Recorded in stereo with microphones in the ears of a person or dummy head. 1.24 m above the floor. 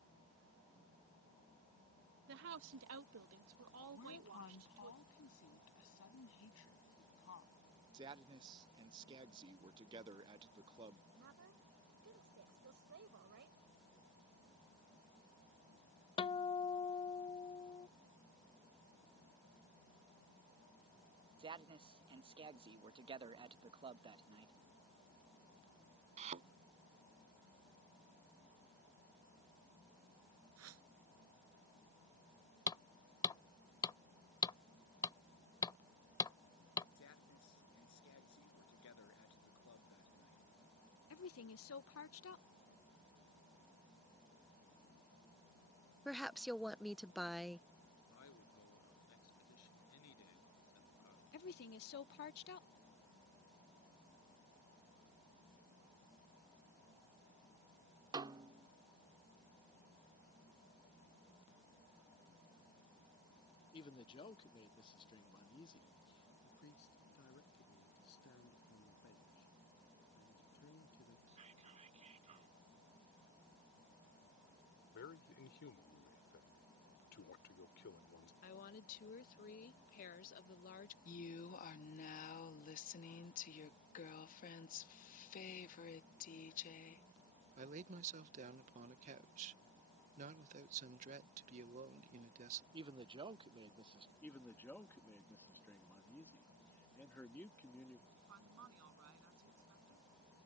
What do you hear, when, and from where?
2.3 s a woman speaking: 55° right (ahead or behind); by 4.9 s 85° right
3.9 s a woman speaking: 75° left (ahead or behind)
7.9 s a man speaking: 25° right (ahead or behind)
11.1 s a woman speaking: 60° right (ahead or behind)
16.2 s a guitar: 30° left (ahead or behind)
21.4 s a man speaking: 25° right (ahead or behind)
26.2 s a thud: 40° right (ahead or behind)
30.6 s a whoosh: 85° right
32.7 s hammering: 20° left (ahead or behind)
37.0 s a man speaking: 75° left (ahead or behind)
41.1 s a woman speaking: 65° left (ahead or behind)
46.0 s a woman speaking: centre (ahead or behind)
48.1 s a man speaking: 90° left
51.3 s a woman speaking: 60° left (ahead or behind)
58.1 s a snare drum: 20° right (ahead or behind)
63.7 s a man speaking: 25° left (ahead or behind)
66.4 s a man speaking: 60° left (ahead or behind)
71.3 s whispering: 35° right (ahead or behind)
74.9 s a man speaking: 60° left (ahead or behind)
78.4 s a woman speaking: 50° left (ahead or behind)
81.0 s a woman speaking: 45° left (ahead or behind)
87.6 s a man speaking: 40° right (ahead or behind)
92.7 s a man speaking: 25° right (ahead or behind)
94.2 s a man speaking: 5° left (ahead or behind)
98.1 s a woman speaking: 85° right